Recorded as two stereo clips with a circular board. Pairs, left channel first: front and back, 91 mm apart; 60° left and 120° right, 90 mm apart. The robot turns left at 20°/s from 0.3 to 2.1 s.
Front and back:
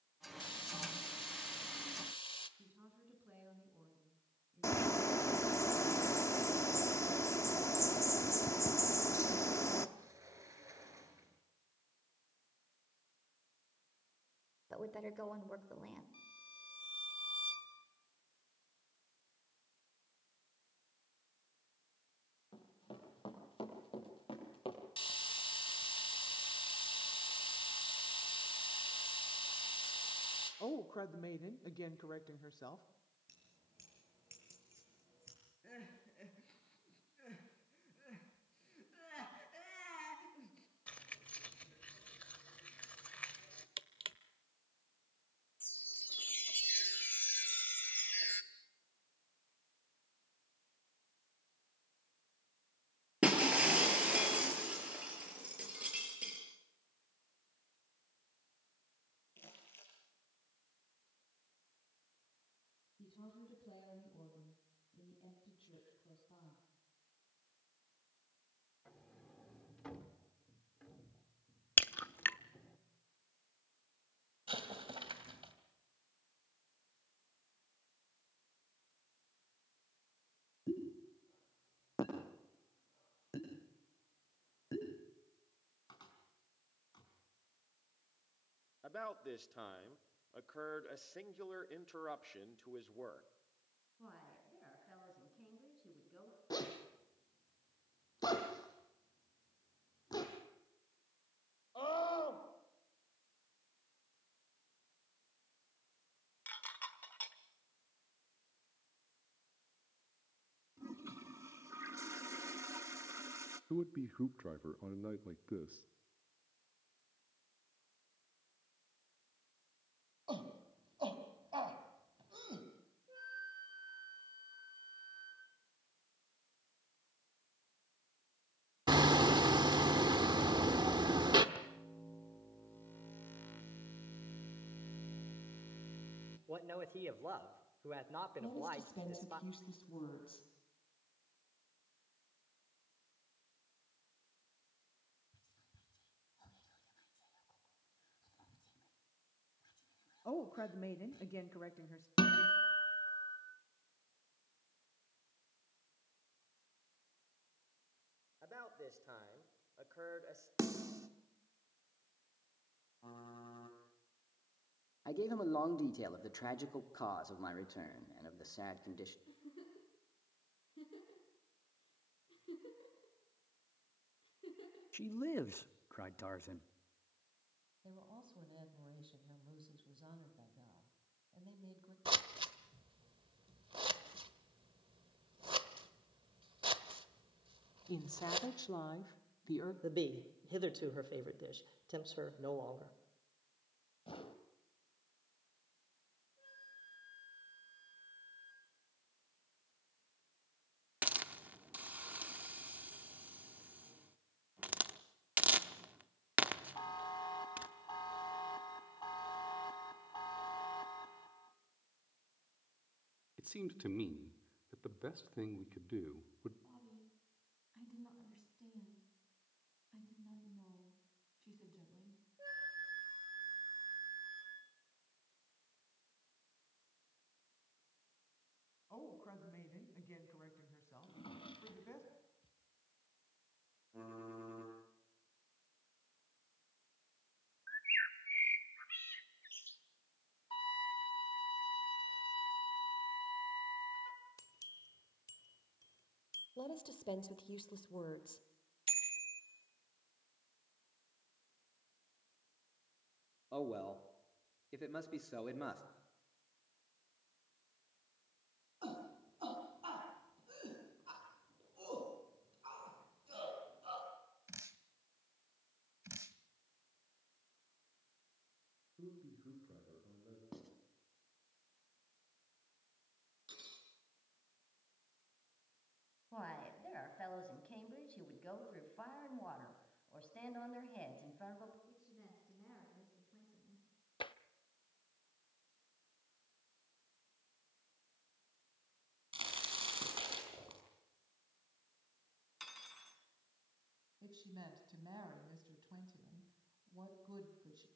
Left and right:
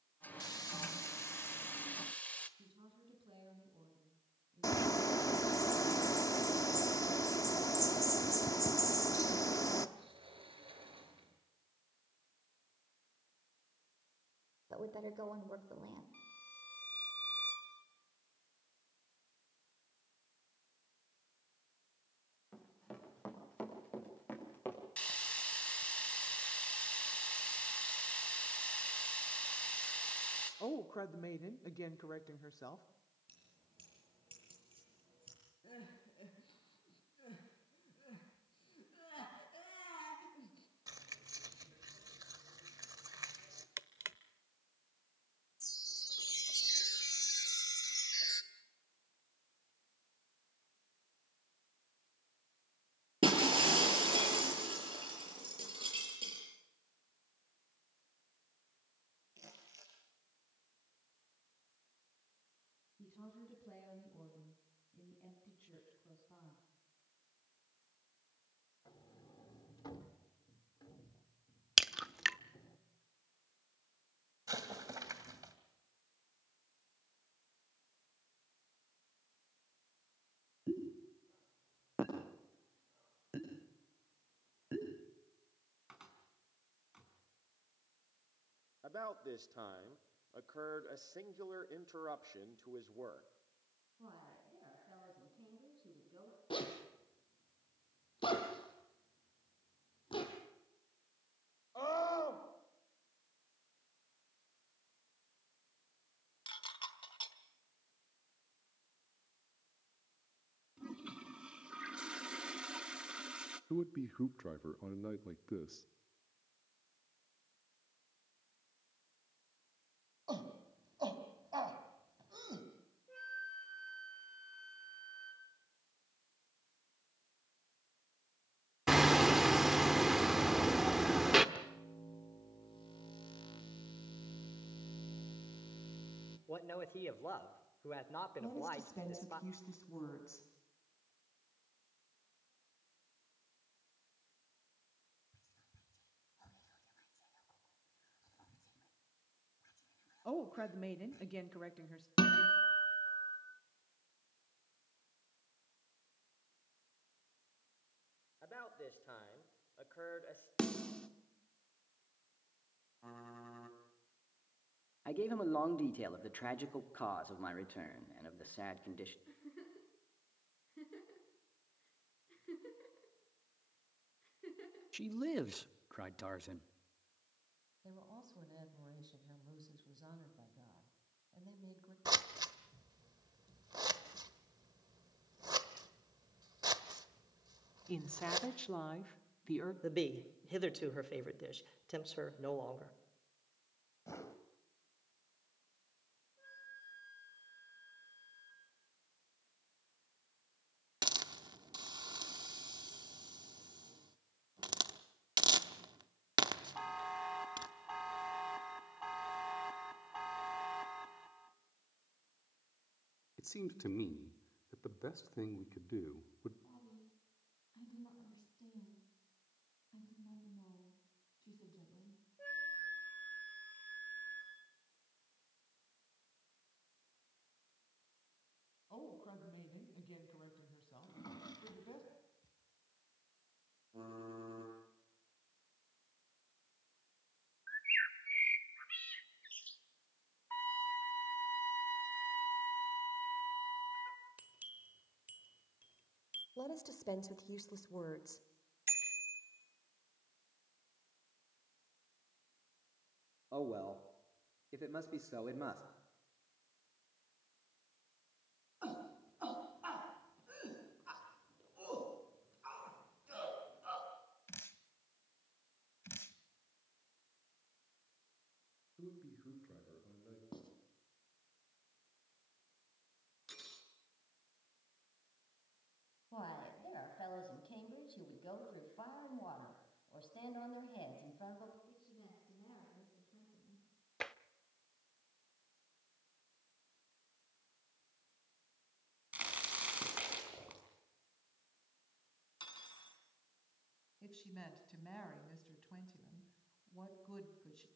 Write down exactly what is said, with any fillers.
He taught her to play on the organ. It was her first instrument, and she loved it so much that she never wanted to give it up. But we better go and work the land. "Oh," cried the maiden, again correcting herself. He taught her to play on the organ in the empty church close by. About this time occurred a singular interruption to his work. Why, there are fellows in Cambridge who would go... Oh! Who would be Hoopdriver on a night like this? What knoweth he of love, who hath not been Let obliged to dispense with useless words. "Oh," cried the maiden, again correcting herself. About this time occurred a... I gave him a long detail of the tragical cause of my return and of the sad condition. "She lives!" cried Tarzan. They were also in admiration how Moses was honored by God, and they made great... In savage life, the earth... The bee, hitherto her favorite dish, tempts her no longer. It seemed to me that the best thing we could do would... Bobby, I do not understand. I did not know, she said gently. "Oh," cried the maiden, again correcting herself. "For the best..." Let us dispense with useless words. Oh well, if it must be so, it must. Who would be Hoopdriver on a night? Why, there are fellows in Cambridge who would go through fire and water, or stand on their heads in front of a... Which events to merit Mister President. If she meant to marry Mister Twentyman, what good could she...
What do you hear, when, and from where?
0.4 s frying: 20° left, 1.4 m; by 2.5 s 15° right, 1.4 m
2.6 s a woman speaking: 110° right, 7.5 m
4.6 s a bird: 35° left, 1.3 m
10.0 s a sliding door: 125° right, 3.5 m
14.7 s a woman speaking: 90° right, 2 m
16.1 s a violin: 10° right, 2 m
22.5 s running footsteps: 20° right, 7 m; by 24.8 s 10° right, 7 m
25.0 s frying: 15° right, 3 m
30.6 s a woman speaking: 25° left, 1.1 m
33.3 s keys jangling: 120° right, 8 m
35.6 s crying: 80° left, 4.5 m
40.9 s keys jangling: 75° right, 2.0 m
43.8 s crushing: straight behind, 0.7 m
45.6 s a chime: 55° left, 1.2 m
53.2 s breaking glass: 105° right, 6 m
59.4 s crumpling: 65° right, 6.5 m
63.0 s a woman speaking: 15° right, 5.5 m
68.8 s a sliding door: 80° left, 1.8 m
71.8 s a crack: 35° right, 0.6 m
74.5 s an explosion: 170° right, 2.5 m
80.7 s a pop: 55° right, 7.5 m
85.9 s a cupboard door: 35° right, 4.5 m
88.8 s a man speaking: 90° right, 1.1 m
94.0 s a woman speaking: 95° right, 5.5 m
96.5 s a zipper: 45° left, 3.5 m
101.8 s a scream: 20° left, 3 m
106.5 s dishes clattering: 70° left, 1.3 m
110.8 s a toilet flushing: 170° left, 0.9 m
113.7 s a man speaking: 145° left, 0.6 m
120.3 s a shout: 155° right, 3.5 m
123.1 s a flute: 145° left, 4.5 m
128.9 s hammering: 155° left, 1.3 m
131.6 s a microwave: 65° left, 1.4 m
136.5 s a man speaking: 120° left, 1.7 m
138.4 s a woman speaking: straight ahead, 6 m
145.3 s whispering: 15° left, 1.9 m
150.2 s a woman speaking: 25° right, 1.3 m
152.2 s a guitar: 30° left, 1.9 m
158.4 s a man speaking: 125° left, 2 m
160.6 s a snare drum: 135° left, 1.6 m
163.0 s typing on a keyboard: 20° right, 3.5 m
165.1 s a man speaking: 5° right, 1.6 m
169.3 s a giggle: 20° right, 4.5 m
174.9 s a man speaking: 30° right, 0.9 m
177.8 s a woman speaking: 160° right, 3.5 m
182.1 s scissors: 160° right, 1.0 m
187.9 s a woman speaking: 15° right, 1.4 m
189.8 s a man speaking: 155° left, 1.8 m
194.1 s a whoosh: 5° left, 1.6 m
196.4 s a flute: 5° right, 6.5 m
201.0 s a hiss: 115° right, 1.0 m
206.8 s a buzzer: 35° right, 1.5 m
213.4 s a man speaking: 105° left, 1.3 m
216.6 s a woman speaking: 95° left, 5.5 m
222.4 s a flute: 130° left, 4.5 m
228.9 s a woman speaking: 60° left, 5.5 m
231.0 s a drawer: 20° left, 2 m
233.9 s typing on a keyboard: 110° right, 7.5 m
237.7 s a bird: 15° left, 1.2 m
240.5 s a trumpet: 5° right, 3 m
244.4 s a bell: 50° right, 1.5 m
246.6 s a woman speaking: 15° left, 1.9 m
248.9 s a bicycle bell: 175° left, 3 m
253.5 s a man speaking: 90° right, 1.7 m
258.8 s a shout: 165° left, 8 m
264.5 s dripping: 120° left, 0.9 m
269.0 s a man speaking: 145° left, 8.5 m
270.5 s writing: 90° left, 3 m
273.5 s cutlery clinking: 150° left, 4 m
276.3 s a woman speaking: 75° left, 4 m
281.9 s a woman speaking: 90° left, 8.5 m
284.2 s tapping: 25° right, 0.6 m
289.3 s a crack: 165° left, 5.5 m
292.6 s cutlery clinking: 90° left, 3.5 m
294.2 s a woman speaking: 145° left, 4 m